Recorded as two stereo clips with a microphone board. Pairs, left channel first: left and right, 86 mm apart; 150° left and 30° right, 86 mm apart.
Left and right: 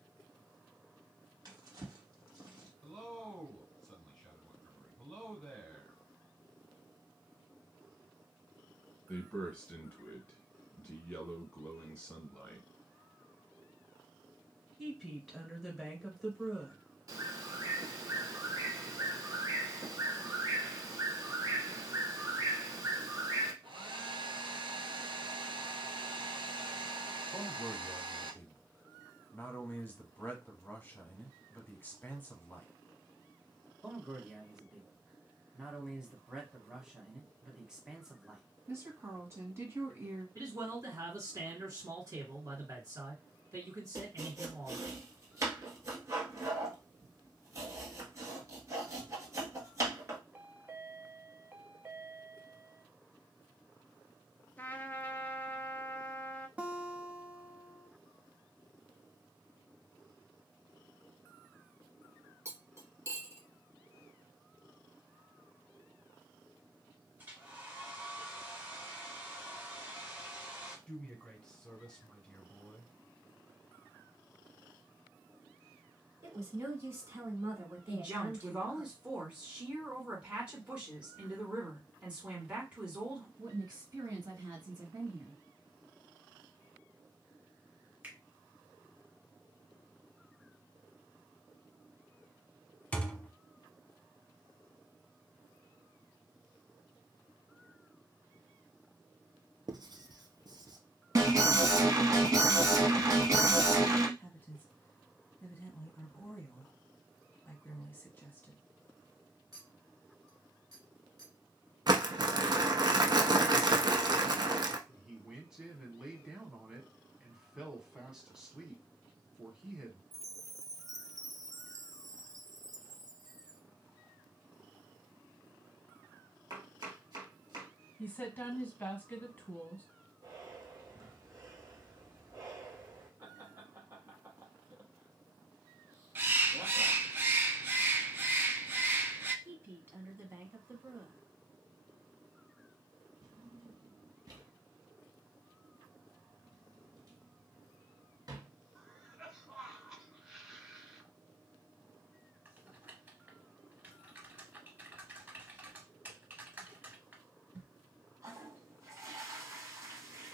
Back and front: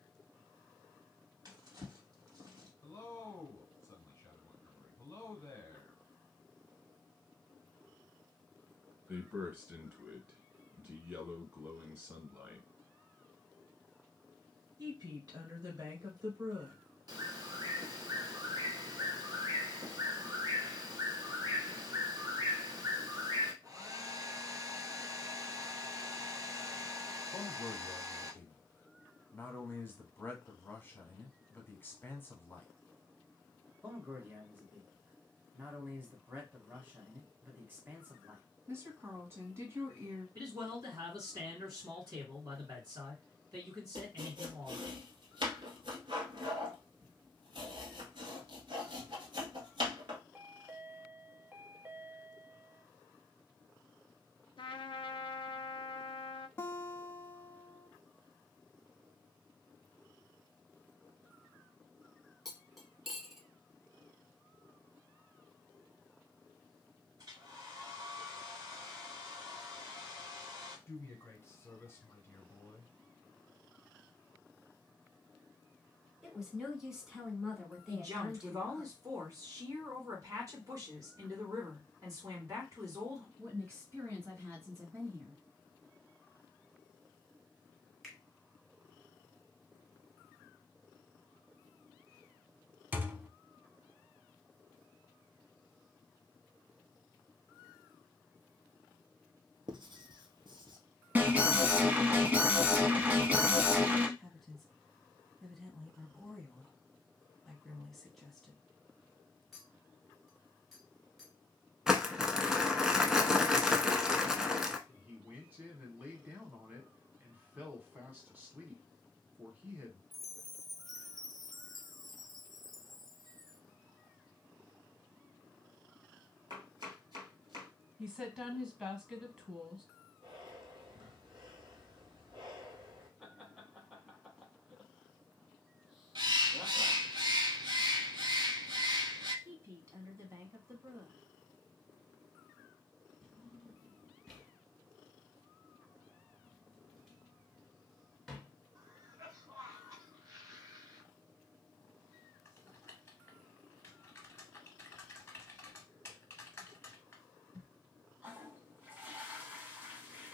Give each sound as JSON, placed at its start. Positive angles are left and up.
{"t": 1.4, "sound": "a drawer", "azimuth_deg": -60, "distance_m": 1.6}
{"t": 2.8, "sound": "a man speaking", "azimuth_deg": 165, "distance_m": 1.5}
{"t": 9.1, "sound": "a man speaking", "azimuth_deg": 25, "distance_m": 1.2}
{"t": 14.8, "sound": "a woman speaking", "azimuth_deg": 0, "distance_m": 1.7}
{"t": 17.1, "sound": "a bird", "azimuth_deg": -55, "distance_m": 0.9}
{"t": 23.6, "sound": "a hair dryer", "azimuth_deg": -75, "distance_m": 0.6}
{"t": 27.3, "sound": "a man speaking", "azimuth_deg": 120, "distance_m": 1.1}
{"t": 33.8, "sound": "a man speaking", "azimuth_deg": -20, "distance_m": 1.0}
{"t": 38.7, "sound": "a woman speaking", "azimuth_deg": -65, "distance_m": 1.6}
{"t": 40.4, "sound": "a man speaking", "azimuth_deg": -55, "distance_m": 2.5}
{"t": 44.0, "sound": "chopping", "azimuth_deg": -40, "distance_m": 1.3}
{"t": 50.3, "sound": "a chime", "azimuth_deg": -65, "distance_m": 0.6}
{"t": 54.6, "sound": "a trumpet", "azimuth_deg": 155, "distance_m": 0.5}
{"t": 56.6, "sound": "a guitar", "azimuth_deg": -160, "distance_m": 0.6}
{"t": 62.5, "sound": "cutlery clinking", "azimuth_deg": -115, "distance_m": 0.8}
{"t": 67.2, "sound": "a hair dryer", "azimuth_deg": -30, "distance_m": 1.7}
{"t": 70.9, "sound": "a man speaking", "azimuth_deg": 155, "distance_m": 1.4}
{"t": 76.2, "sound": "a woman speaking", "azimuth_deg": -115, "distance_m": 1.7}
{"t": 77.9, "sound": "a woman speaking", "azimuth_deg": -25, "distance_m": 2.0}
{"t": 83.4, "sound": "a woman speaking", "azimuth_deg": -75, "distance_m": 2.0}
{"t": 88.0, "sound": "a finger snap", "azimuth_deg": -120, "distance_m": 1.5}
{"t": 92.9, "sound": "a thud", "azimuth_deg": 25, "distance_m": 0.7}
{"t": 99.7, "sound": "writing", "azimuth_deg": -55, "distance_m": 0.7}
{"t": 101.2, "sound": "an alarm", "azimuth_deg": -90, "distance_m": 0.9}
{"t": 104.2, "sound": "a woman speaking", "azimuth_deg": 65, "distance_m": 1.5}
{"t": 109.5, "sound": "a clink", "azimuth_deg": -120, "distance_m": 1.2}
{"t": 111.9, "sound": "crumpling", "azimuth_deg": -110, "distance_m": 0.7}
{"t": 114.9, "sound": "a man speaking", "azimuth_deg": -25, "distance_m": 1.3}
{"t": 120.1, "sound": "a chime", "azimuth_deg": -125, "distance_m": 0.5}
{"t": 126.5, "sound": "chopping", "azimuth_deg": -55, "distance_m": 1.8}
{"t": 128.0, "sound": "a woman speaking", "azimuth_deg": 45, "distance_m": 1.2}
{"t": 130.2, "sound": "breathing", "azimuth_deg": -45, "distance_m": 1.7}
{"t": 133.2, "sound": "laughter", "azimuth_deg": -110, "distance_m": 1.2}
{"t": 136.2, "sound": "a bird", "azimuth_deg": -30, "distance_m": 0.5}
{"t": 139.4, "sound": "a woman speaking", "azimuth_deg": -50, "distance_m": 1.1}
{"t": 143.2, "sound": "a drawer", "azimuth_deg": -120, "distance_m": 1.9}
{"t": 148.8, "sound": "a cough", "azimuth_deg": -5, "distance_m": 1.9}
{"t": 152.4, "sound": "typing on a keyboard", "azimuth_deg": -155, "distance_m": 1.2}
{"t": 158.2, "sound": "a toilet flushing", "azimuth_deg": -85, "distance_m": 1.0}